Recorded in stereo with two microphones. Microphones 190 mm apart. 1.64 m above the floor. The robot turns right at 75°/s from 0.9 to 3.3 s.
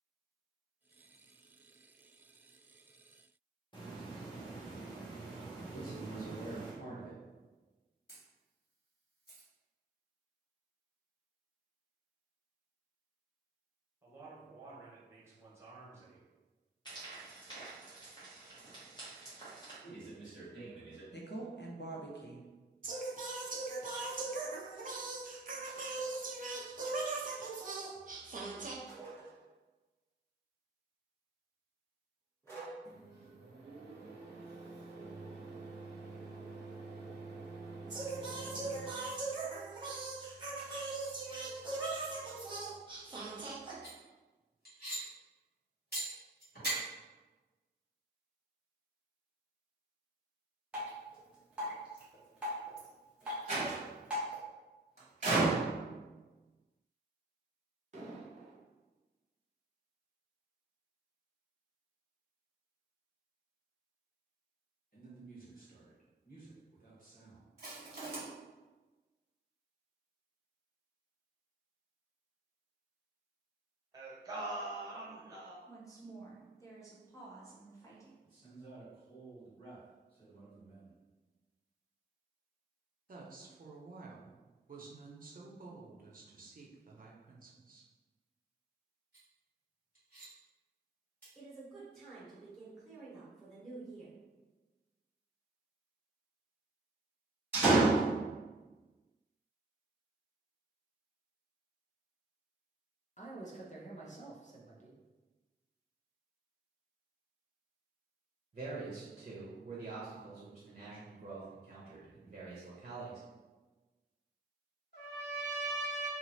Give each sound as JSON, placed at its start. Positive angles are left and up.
{"t": 3.7, "sound": "a hiss", "side_deg": 25, "distance_m": 0.7}
{"t": 5.7, "sound": "a man speaking", "side_deg": 50, "distance_m": 0.8}
{"t": 8.1, "sound": "a camera shutter", "side_deg": 55, "distance_m": 0.9}
{"t": 14.0, "sound": "a man speaking", "side_deg": -15, "distance_m": 1.1}
{"t": 16.9, "sound": "frying", "side_deg": 25, "distance_m": 1.3}
{"t": 19.8, "sound": "a man speaking", "side_deg": 85, "distance_m": 1.4}
{"t": 21.1, "sound": "a woman speaking", "side_deg": 65, "distance_m": 0.5}
{"t": 22.8, "sound": "singing", "side_deg": -45, "distance_m": 0.5}
{"t": 28.9, "sound": "dishes clattering", "side_deg": 15, "distance_m": 1.1}
{"t": 32.9, "sound": "a microwave", "side_deg": -65, "distance_m": 0.8}
{"t": 37.9, "sound": "singing", "side_deg": -25, "distance_m": 0.8}
{"t": 43.8, "sound": "cutlery clinking", "side_deg": 55, "distance_m": 1.4}
{"t": 50.7, "sound": "dripping", "side_deg": -5, "distance_m": 1.0}
{"t": 53.5, "sound": "a door slam", "side_deg": -40, "distance_m": 1.0}
{"t": 57.9, "sound": "an explosion", "side_deg": -40, "distance_m": 0.9}
{"t": 64.9, "sound": "a man speaking", "side_deg": 50, "distance_m": 1.1}
{"t": 67.6, "sound": "crushing", "side_deg": -50, "distance_m": 1.3}
{"t": 73.9, "sound": "singing", "side_deg": -20, "distance_m": 0.7}
{"t": 75.7, "sound": "a woman speaking", "side_deg": 15, "distance_m": 0.8}
{"t": 78.2, "sound": "a man speaking", "side_deg": 30, "distance_m": 1.7}
{"t": 83.1, "sound": "a woman speaking", "side_deg": -50, "distance_m": 0.6}
{"t": 89.1, "sound": "cutlery clinking", "side_deg": 10, "distance_m": 1.6}
{"t": 91.3, "sound": "a woman speaking", "side_deg": 0, "distance_m": 1.0}
{"t": 97.5, "sound": "a door slam", "side_deg": -10, "distance_m": 1.7}
{"t": 103.2, "sound": "a man speaking", "side_deg": 40, "distance_m": 0.6}
{"t": 108.5, "sound": "a man speaking", "side_deg": -40, "distance_m": 0.7}
{"t": 114.9, "sound": "a trumpet", "side_deg": 65, "distance_m": 1.0}